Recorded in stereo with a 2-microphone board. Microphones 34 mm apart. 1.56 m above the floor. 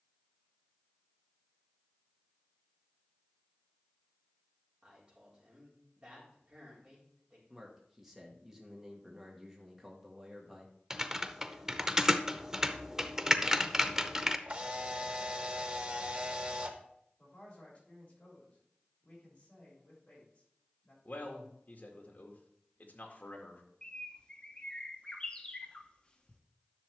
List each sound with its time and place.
4.8 s a man speaking: 35° right (ahead or behind), 4.5 m
7.5 s a man speaking: 15° right (ahead or behind), 1.5 m
10.9 s typing on a keyboard: 15° right (ahead or behind), 0.6 m
14.5 s a camera shutter: 35° right (ahead or behind), 0.9 m
17.2 s a man speaking: 25° left (ahead or behind), 6 m
21.1 s a man speaking: 45° left (ahead or behind), 2 m
23.8 s a bird: 20° left (ahead or behind), 1.0 m